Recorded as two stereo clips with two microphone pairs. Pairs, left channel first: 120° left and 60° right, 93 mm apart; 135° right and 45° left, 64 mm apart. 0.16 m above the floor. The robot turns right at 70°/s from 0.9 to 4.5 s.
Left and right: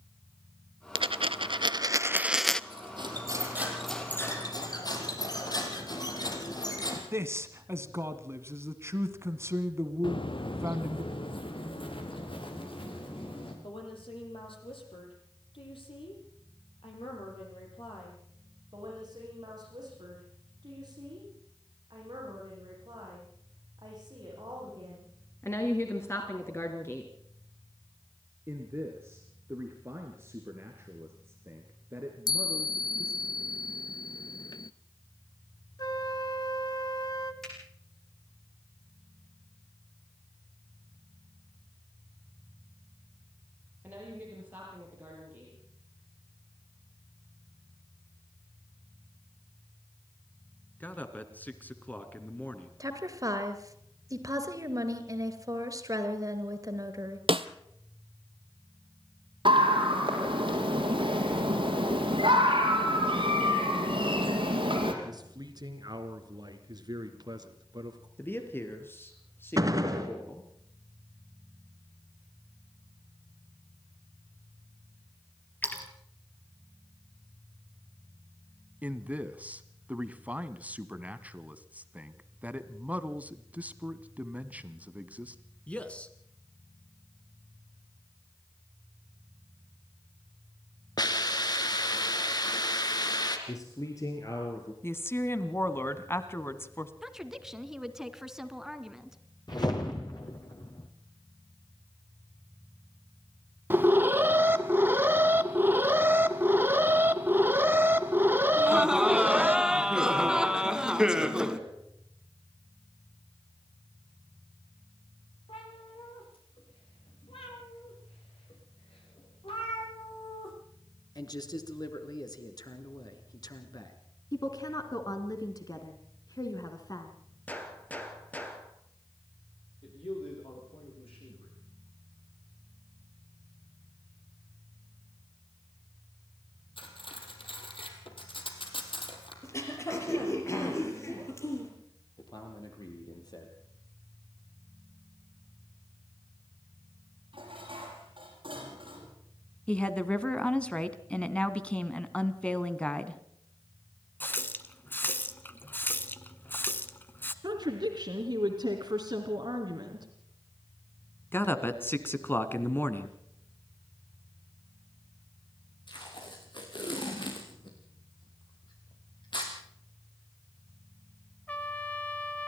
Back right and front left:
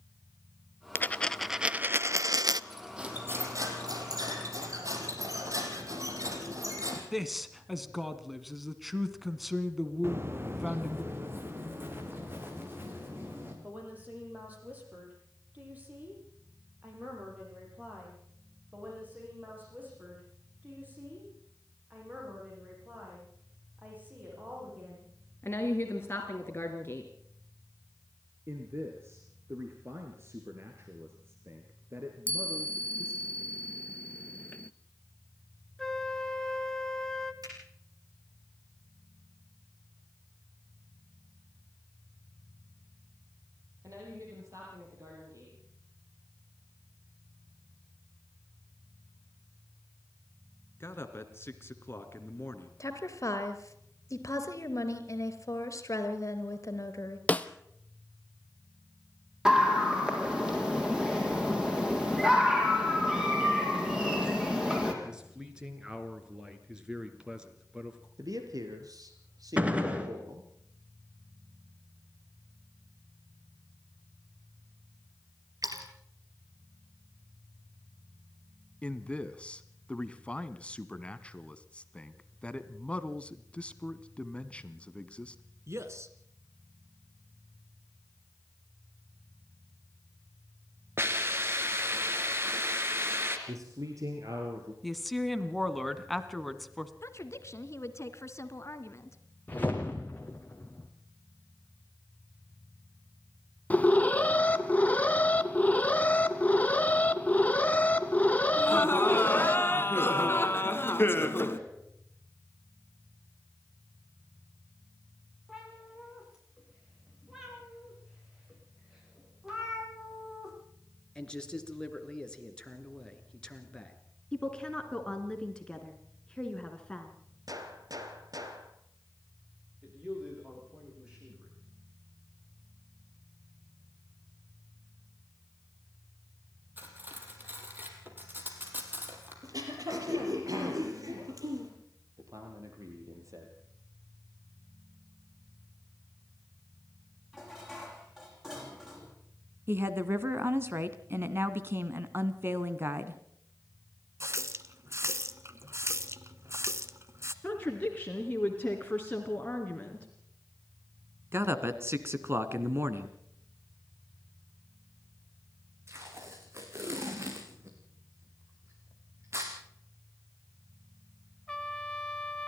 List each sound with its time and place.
0.9 s a dropped coin: 75° right, 0.6 m; by 2.6 s 40° left, 0.6 m
2.7 s cutlery clinking: 50° right, 4 m; by 7.0 s 75° left, 4 m
7.1 s a man speaking: 40° right, 1.4 m
10.0 s footsteps: 95° left, 1.3 m; by 13.5 s 100° left, 6 m
13.6 s a woman speaking: 110° left, 6.5 m
18.7 s a woman speaking: 15° right, 8.5 m
25.4 s a woman speaking: straight behind, 2 m
28.5 s a man speaking: straight ahead, 2.5 m
32.3 s a chime: 160° left, 0.6 m
35.8 s a flute: 145° left, 1.6 m
37.4 s a finger snap: 35° left, 10 m
43.8 s a woman speaking: 10° left, 6 m
50.8 s a man speaking: 170° right, 2 m
52.8 s a woman speaking: 105° right, 2.5 m
57.3 s a snare drum: 65° right, 0.9 m
59.5 s a scream: 35° right, 5.5 m
65.0 s a man speaking: 30° right, 3 m
68.2 s a man speaking: 55° left, 3 m
69.6 s a gunshot: 20° right, 2.5 m
75.6 s a splash: 50° left, 3 m
78.8 s a man speaking: 95° right, 1.0 m
85.7 s a man speaking: 50° left, 2 m
91.0 s a hiss: 90° left, 2.5 m
93.5 s a man speaking: 70° left, 3 m
94.8 s a woman speaking: 135° left, 1.4 m
97.0 s a woman speaking: 140° right, 1.5 m
99.5 s a whoosh: 160° left, 3 m
103.7 s an alarm: 95° right, 0.8 m
108.6 s laughter: 130° right, 1.5 m
115.5 s a cat meowing: 125° left, 8 m
121.2 s a man speaking: 150° left, 2.5 m
124.3 s a woman speaking: 155° left, 1.8 m
127.5 s a gunshot: 50° left, 2 m
129.8 s a man speaking: 125° left, 9.5 m
136.8 s cutlery clinking: 105° left, 3.5 m
139.4 s throat clearing: 65° left, 4.5 m
142.2 s a man speaking: 80° left, 4.5 m
147.3 s dishes clattering: 35° right, 6 m
149.7 s a woman speaking: 50° left, 1.4 m
154.2 s a running tap: 60° left, 1.1 m
157.4 s a woman speaking: 75° right, 2.0 m
161.3 s a man speaking: 65° left, 1.5 m
165.9 s tape being pulled: 90° left, 4.5 m
171.5 s a trumpet: 170° left, 1.4 m